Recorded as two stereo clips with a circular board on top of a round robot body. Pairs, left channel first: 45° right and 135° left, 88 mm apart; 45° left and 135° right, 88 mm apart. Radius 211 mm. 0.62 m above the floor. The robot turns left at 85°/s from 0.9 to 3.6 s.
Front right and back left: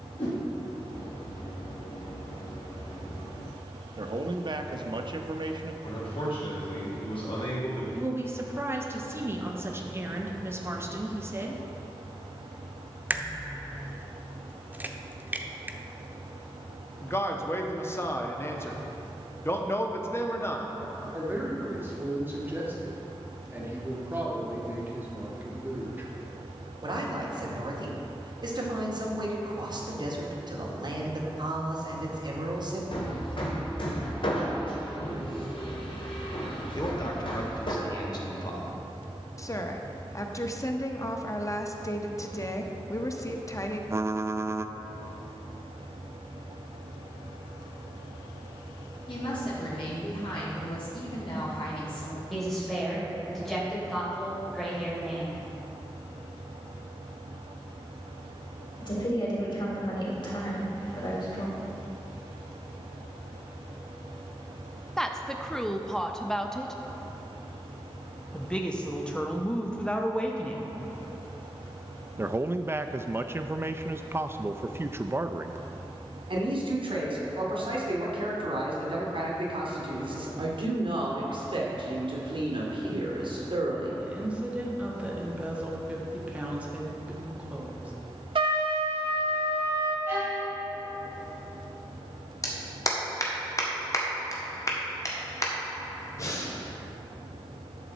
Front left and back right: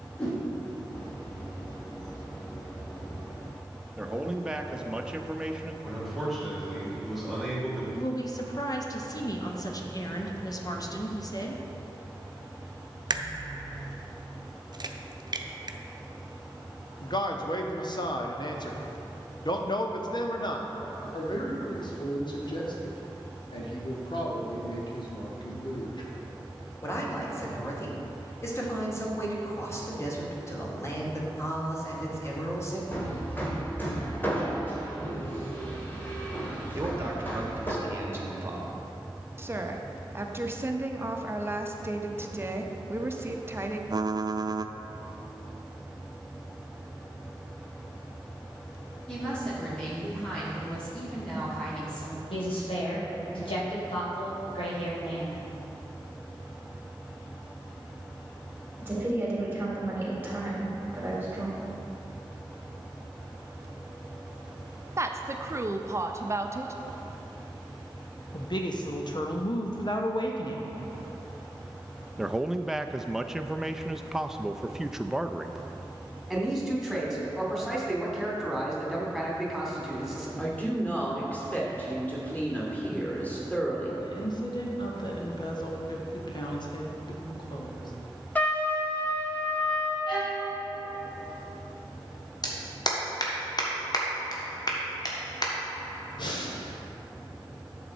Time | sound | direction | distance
0.2 | a whoosh | 35° right | 3.5 m
4.0 | a man speaking | 145° left | 0.9 m
5.8 | a man speaking | 50° right | 3.5 m
7.9 | a woman speaking | 75° left | 1.4 m
13.1 | a crack | 160° right | 0.9 m
17.0 | a man speaking | 15° left | 1.2 m
21.1 | a man speaking | 65° left | 2 m
26.8 | a man speaking | 100° left | 2 m
32.9 | hammering | 25° right | 1.8 m
36.7 | a man speaking | 80° right | 1.9 m
39.4 | a woman speaking | 85° right | 1.1 m
43.9 | typing on a keyboard | 170° right | 0.5 m
49.1 | a woman speaking | 35° right | 2 m
52.3 | a woman speaking | 40° left | 3 m
58.8 | a woman speaking | 70° right | 3 m
65.0 | a woman speaking | 125° right | 0.9 m
68.3 | a woman speaking | 30° left | 1.0 m
72.2 | a man speaking | 145° left | 0.6 m
76.3 | a man speaking | 130° left | 2.5 m
80.4 | a woman speaking | 115° left | 2.5 m
84.0 | a woman speaking | 60° left | 1.9 m
88.3 | a trumpet | 115° left | 0.7 m
90.1 | a violin | 70° left | 2.5 m
92.4 | a clap | 5° left | 1.7 m
96.2 | breathing | 10° left | 1.3 m